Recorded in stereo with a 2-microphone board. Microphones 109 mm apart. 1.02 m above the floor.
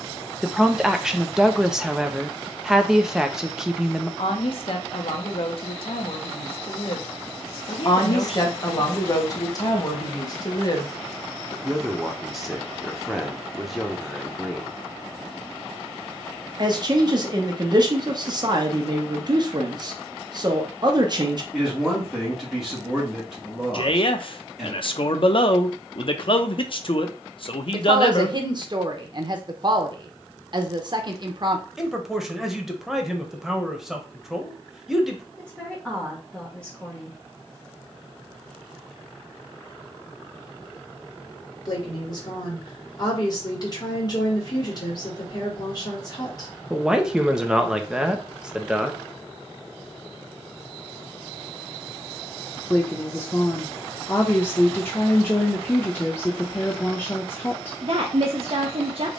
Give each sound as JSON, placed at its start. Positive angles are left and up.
{"t": 0.4, "sound": "a woman speaking", "side_deg": -5, "distance_m": 0.6}
{"t": 4.2, "sound": "a woman speaking", "side_deg": 55, "distance_m": 0.9}
{"t": 7.8, "sound": "a woman speaking", "side_deg": 35, "distance_m": 1.2}
{"t": 11.6, "sound": "a man speaking", "side_deg": 0, "distance_m": 0.7}
{"t": 16.6, "sound": "a man speaking", "side_deg": -40, "distance_m": 1.0}
{"t": 21.5, "sound": "a man speaking", "side_deg": -5, "distance_m": 1.7}
{"t": 23.7, "sound": "a man speaking", "side_deg": 50, "distance_m": 0.6}
{"t": 27.7, "sound": "a woman speaking", "side_deg": -45, "distance_m": 0.8}
{"t": 31.8, "sound": "a man speaking", "side_deg": -5, "distance_m": 0.8}
{"t": 35.4, "sound": "a woman speaking", "side_deg": 5, "distance_m": 1.4}
{"t": 41.6, "sound": "a woman speaking", "side_deg": 40, "distance_m": 1.9}
{"t": 46.7, "sound": "a man speaking", "side_deg": -5, "distance_m": 0.6}
{"t": 52.7, "sound": "a woman speaking", "side_deg": 20, "distance_m": 0.5}
{"t": 57.8, "sound": "a woman speaking", "side_deg": -55, "distance_m": 0.6}